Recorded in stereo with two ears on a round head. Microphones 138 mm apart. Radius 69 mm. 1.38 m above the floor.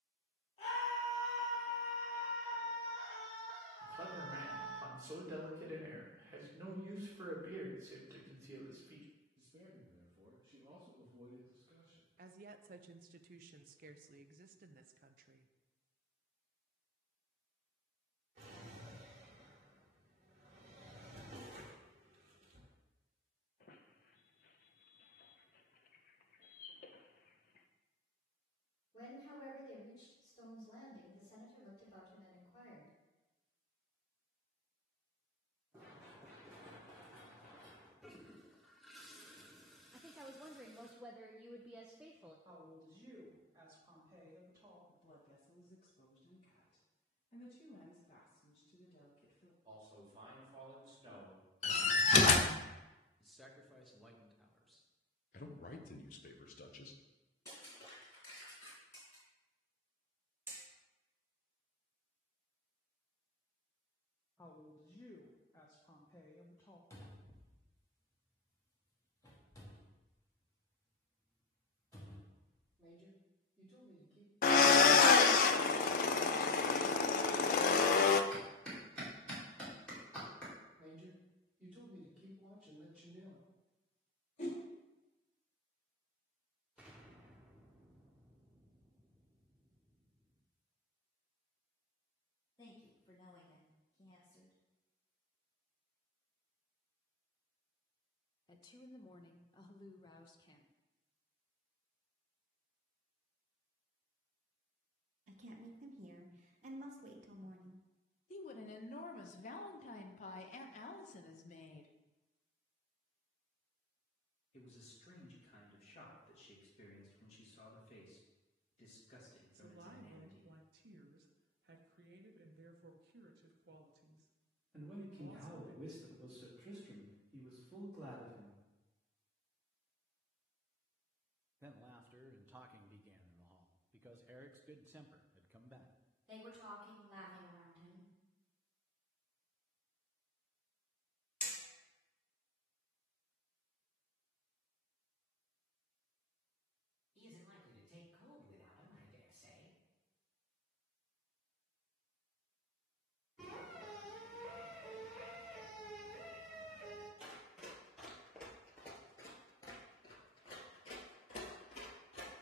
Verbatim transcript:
A clever man, on so delicate an errand, has no use for a beard save to conceal his feet. Sparingly, therefore, she also avoided discussion. As yet such institutions scarcely exist in this country. When, however, they reached Stone's Landing, the senator looked about him and inquired, I think I was wondering most whether you would be as faithful. How old is you? asked Pompey of the tall. The blood vessel is exposed and cut, and the two ends fastened to the delicate field. Also fine falling snow. The sacrifice lightened ours. I don't write the newspapers, Duchess. How old is you? asked Pompey of the tall. Major, you told me to keep... Major, you told me to keep watch and let you know. Thank you for knowing it, he answered. At two in the morning, a halloo roused camp. I can't leave them here, and must wait till morning. See what an enormous Valentine pie Aunt Allison has made. It was a strange kind of shock that she experienced when she saw the face, disgusting from its inanity. Like tears, had creative and therefore curative qualities. And when King Howard wist it was Sir Tristram, he was full glad of him. Then laughter and talking began in the hall, because Eric's good temper had come back. They were talking, laughing around him. He isn't likely to take cold without him, I dare say.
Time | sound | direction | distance
0.6 | a scream | 30° left (ahead or behind) | 1.4 m
3.8 | a man speaking | 20° right (ahead or behind) | 2 m
9.4 | a man speaking | 25° right (ahead or behind) | 1.7 m
12.2 | a woman speaking | 60° right (ahead or behind) | 0.6 m
18.4 | a drawer | 45° right (ahead or behind) | 1.4 m
23.6 | a squeak | 60° left (ahead or behind) | 0.7 m
28.9 | a woman speaking | 30° left (ahead or behind) | 4 m
35.7 | running footsteps | 5° right (ahead or behind) | 3.5 m
38.0 | a toilet flushing | centre (ahead or behind) | 0.9 m
39.9 | a woman speaking | 10° right (ahead or behind) | 0.6 m
42.5 | a woman speaking | 20° right (ahead or behind) | 2.5 m
44.9 | a woman speaking | 40° left (ahead or behind) | 1.4 m
49.6 | a man speaking | 30° right (ahead or behind) | 2.5 m
51.6 | a door slam | 45° left (ahead or behind) | 0.7 m
53.2 | a man speaking | centre (ahead or behind) | 1.2 m
55.3 | a man speaking | 55° left (ahead or behind) | 0.9 m
57.5 | crushing | 20° left (ahead or behind) | 4 m
60.5 | hammering | 15° right (ahead or behind) | 2 m
64.4 | a woman speaking | 20° left (ahead or behind) | 0.7 m
66.9 | a cupboard door | 20° left (ahead or behind) | 1.4 m
72.8 | a man speaking | centre (ahead or behind) | 3 m
74.4 | a drill | 60° left (ahead or behind) | 0.5 m
78.3 | a clap | 5° left (ahead or behind) | 3 m
80.8 | a man speaking | 5° right (ahead or behind) | 3 m
84.4 | a whoosh | 50° left (ahead or behind) | 1.4 m
86.8 | an explosion | 10° right (ahead or behind) | 1.1 m
92.6 | a woman speaking | 30° left (ahead or behind) | 1.5 m
98.5 | a woman speaking | 25° left (ahead or behind) | 0.7 m
105.3 | a woman speaking | 50° right (ahead or behind) | 1.2 m
108.3 | a woman speaking | 50° left (ahead or behind) | 0.8 m
114.5 | a man speaking | 40° left (ahead or behind) | 1.9 m
119.5 | a woman speaking | 75° right (ahead or behind) | 1.0 m
124.7 | a man speaking | 5° right (ahead or behind) | 2 m
131.6 | a man speaking | 10° right (ahead or behind) | 0.7 m
136.3 | a woman speaking | 5° right (ahead or behind) | 3 m
141.4 | hammering | 10° left (ahead or behind) | 1.7 m
147.2 | a man speaking | 10° right (ahead or behind) | 3 m
153.4 | a squeak | centre (ahead or behind) | 2.5 m
157.2 | running footsteps | 5° right (ahead or behind) | 2.5 m